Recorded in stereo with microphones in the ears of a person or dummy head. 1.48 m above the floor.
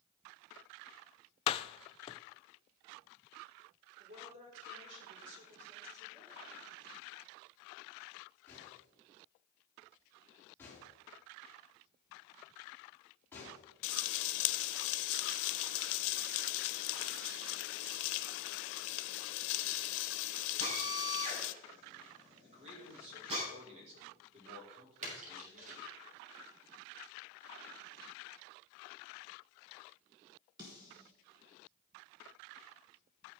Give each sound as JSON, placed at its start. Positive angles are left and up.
{"t": 1.5, "sound": "a door slam", "side_deg": 30, "distance_m": 0.5}
{"t": 4.0, "sound": "a woman speaking", "side_deg": -70, "distance_m": 4.5}
{"t": 8.5, "sound": "knocking", "side_deg": 10, "distance_m": 3.5}
{"t": 13.8, "sound": "frying", "side_deg": 75, "distance_m": 0.8}
{"t": 20.6, "sound": "a drill", "side_deg": -35, "distance_m": 7.0}
{"t": 22.4, "sound": "a man speaking", "side_deg": -35, "distance_m": 6.0}
{"t": 25.0, "sound": "a splash", "side_deg": -45, "distance_m": 4.5}
{"t": 30.6, "sound": "a snare drum", "side_deg": -25, "distance_m": 4.0}